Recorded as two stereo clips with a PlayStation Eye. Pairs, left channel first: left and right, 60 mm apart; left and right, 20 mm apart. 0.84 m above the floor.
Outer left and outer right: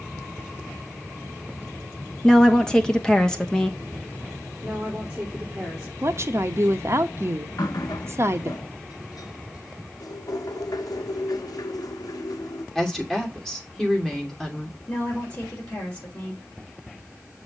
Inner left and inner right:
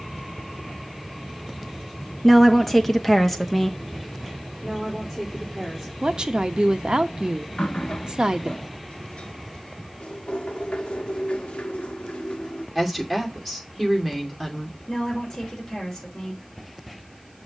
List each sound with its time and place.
2.2 s a woman speaking: 10° left (ahead or behind), 0.9 m
4.6 s a woman speaking: 15° right (ahead or behind), 1.7 m
6.0 s a woman speaking: 45° right (ahead or behind), 0.8 m
7.6 s a running tap: 85° left, 1.0 m
12.8 s a woman speaking: 5° left (ahead or behind), 2.5 m
14.9 s a woman speaking: 20° left (ahead or behind), 3.5 m